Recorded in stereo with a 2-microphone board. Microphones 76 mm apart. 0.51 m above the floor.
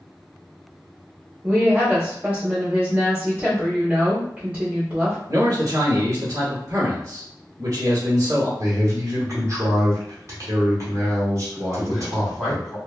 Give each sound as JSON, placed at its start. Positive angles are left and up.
{"t": 1.4, "sound": "a woman speaking", "side_deg": -20, "distance_m": 1.3}
{"t": 5.3, "sound": "a man speaking", "side_deg": -40, "distance_m": 1.4}
{"t": 8.6, "sound": "a man speaking", "side_deg": -45, "distance_m": 1.3}
{"t": 11.6, "sound": "a man speaking", "side_deg": 0, "distance_m": 1.5}